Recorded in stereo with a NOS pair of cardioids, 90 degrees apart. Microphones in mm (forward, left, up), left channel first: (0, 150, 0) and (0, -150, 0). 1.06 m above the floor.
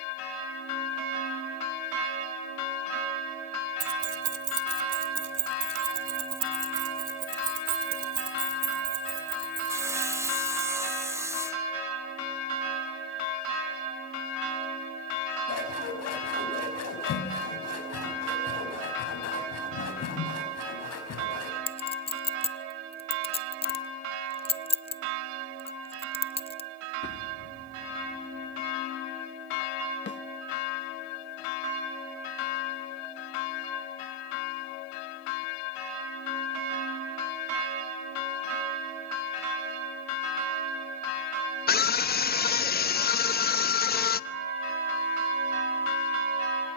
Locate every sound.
3.8 s keys jangling: 60° right, 1.6 m
9.7 s sawing: 10° right, 1.2 m
15.5 s scissors: 60° left, 5 m
21.7 s a clink: 20° left, 1.0 m
27.0 s an explosion: 45° left, 1.4 m
30.1 s a snare drum: 40° left, 1.2 m
41.7 s a scream: 35° left, 1.0 m
44.3 s a flute: 40° right, 5 m